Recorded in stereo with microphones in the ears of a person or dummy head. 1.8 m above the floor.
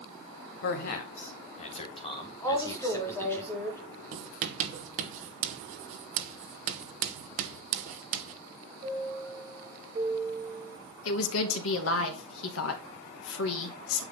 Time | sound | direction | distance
0.6 | a man speaking | 60° left (ahead or behind) | 2.5 m
2.4 | a woman speaking | 15° left (ahead or behind) | 4 m
4.1 | writing | 50° right (ahead or behind) | 1.1 m
8.8 | a chime | 15° right (ahead or behind) | 1.1 m
11.1 | a woman speaking | 85° left | 2.5 m